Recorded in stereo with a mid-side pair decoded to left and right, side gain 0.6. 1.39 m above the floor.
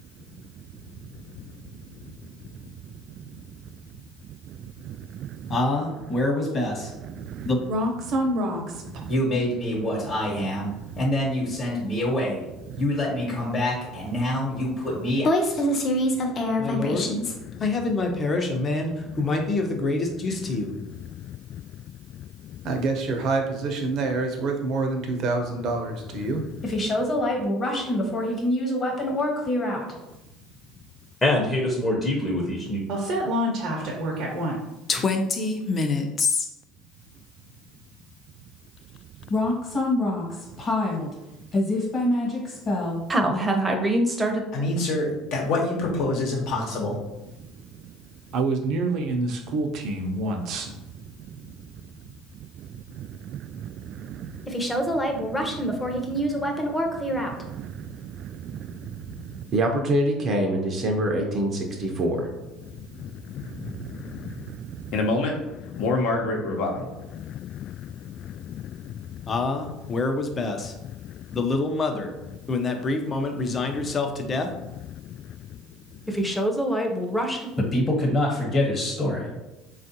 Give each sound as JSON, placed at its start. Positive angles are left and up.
{"t": 5.5, "sound": "a man speaking", "azimuth_deg": 35, "distance_m": 1.3}
{"t": 7.7, "sound": "a woman speaking", "azimuth_deg": -55, "distance_m": 0.8}
{"t": 9.1, "sound": "a man speaking", "azimuth_deg": 35, "distance_m": 1.1}
{"t": 15.2, "sound": "a woman speaking", "azimuth_deg": 40, "distance_m": 0.7}
{"t": 16.6, "sound": "a man speaking", "azimuth_deg": 30, "distance_m": 0.7}
{"t": 22.6, "sound": "a man speaking", "azimuth_deg": -60, "distance_m": 0.7}
{"t": 26.6, "sound": "a woman speaking", "azimuth_deg": 40, "distance_m": 1.3}
{"t": 31.2, "sound": "a man speaking", "azimuth_deg": 25, "distance_m": 0.8}
{"t": 32.9, "sound": "a woman speaking", "azimuth_deg": -55, "distance_m": 0.7}
{"t": 34.9, "sound": "a woman speaking", "azimuth_deg": 35, "distance_m": 0.6}
{"t": 39.3, "sound": "a woman speaking", "azimuth_deg": 40, "distance_m": 1.3}
{"t": 43.1, "sound": "a woman speaking", "azimuth_deg": -20, "distance_m": 0.7}
{"t": 44.5, "sound": "a man speaking", "azimuth_deg": 70, "distance_m": 1.0}
{"t": 48.3, "sound": "a man speaking", "azimuth_deg": -60, "distance_m": 0.6}
{"t": 54.5, "sound": "a woman speaking", "azimuth_deg": 10, "distance_m": 0.7}
{"t": 59.5, "sound": "a man speaking", "azimuth_deg": -40, "distance_m": 0.6}
{"t": 64.9, "sound": "a man speaking", "azimuth_deg": 70, "distance_m": 0.9}
{"t": 69.3, "sound": "a man speaking", "azimuth_deg": 35, "distance_m": 0.6}
{"t": 76.1, "sound": "a woman speaking", "azimuth_deg": 5, "distance_m": 0.6}
{"t": 77.6, "sound": "a man speaking", "azimuth_deg": 40, "distance_m": 1.2}